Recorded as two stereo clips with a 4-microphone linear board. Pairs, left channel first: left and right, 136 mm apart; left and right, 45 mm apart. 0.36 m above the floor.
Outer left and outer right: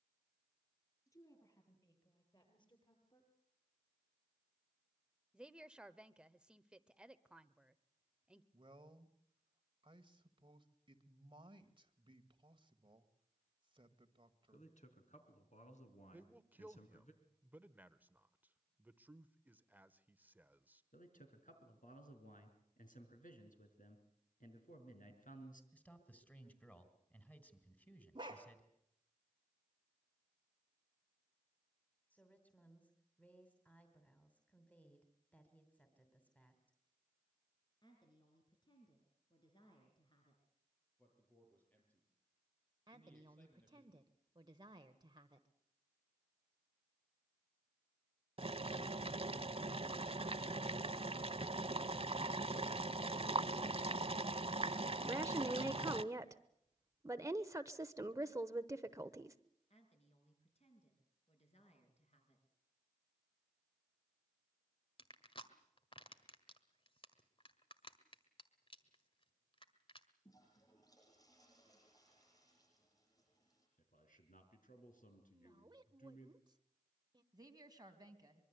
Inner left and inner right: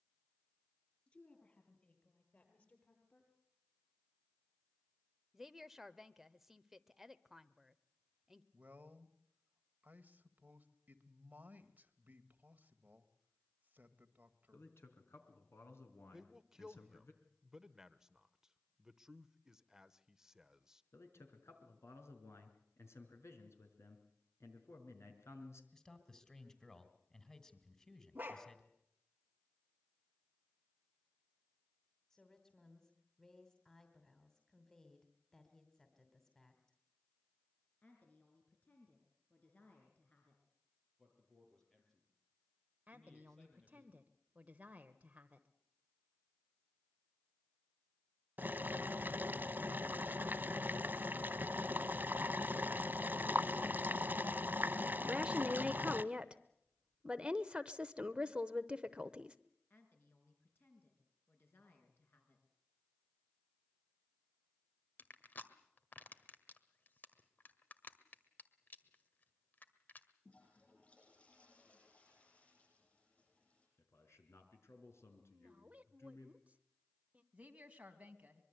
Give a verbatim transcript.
Do you ever have an ache like that, Mister Cuthbert? Xavier Scharwenka has seen fit to edit Kleinworth. And well, I suppose it might be possible, said the doctor. Billy took a couple of bottles of wine. They will kill him, but it matters not. The truth is as he says. Billy took a couple of bottles of wine and some provisions with them, and before midnight found them... To stop the strange girl and hide some confusion, he said... Sir Richmond's raised eyebrows conveyed that he accepted this fact. Anthony only pretended or desired to have it. But the board was empty. Anthony only pretended or desired to have it. Rationing may come yet, but any such system bristles with difficulties. Anthony only pretended or desired to have it. If I should not be troublesome to you... No, it wouldn't. Me... Xavier Scharwenka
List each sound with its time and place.
1.1 s a woman speaking: 25° left (ahead or behind), 7.5 m; by 3.3 s 40° left (ahead or behind), 7 m
5.3 s a woman speaking: 5° right (ahead or behind), 0.9 m
8.5 s a man speaking: 40° right (ahead or behind), 1.8 m
14.5 s a man speaking: 65° left (ahead or behind), 4 m
16.1 s a man speaking: 15° right (ahead or behind), 1.0 m
20.9 s a man speaking: 75° left (ahead or behind), 4.5 m
25.7 s a man speaking: 10° left (ahead or behind), 3 m
28.1 s a dog barking: 35° right (ahead or behind), 3 m
32.1 s a woman speaking: 10° left (ahead or behind), 2.5 m
37.8 s a woman speaking: 35° left (ahead or behind), 4 m
41.0 s a man speaking: 10° left (ahead or behind), 7 m
42.9 s a woman speaking: 35° right (ahead or behind), 1.1 m
48.4 s boiling: 45° right (ahead or behind), 0.8 m
55.0 s a woman speaking: 25° right (ahead or behind), 0.9 m
59.7 s a woman speaking: 50° left (ahead or behind), 5.5 m
65.0 s crushing: 40° left (ahead or behind), 1.6 m
70.2 s a toilet flushing: 25° left (ahead or behind), 9.5 m
73.8 s a man speaking: 75° left (ahead or behind), 5 m
75.3 s a woman speaking: 30° right (ahead or behind), 1.0 m
77.3 s a woman speaking: 30° right (ahead or behind), 3 m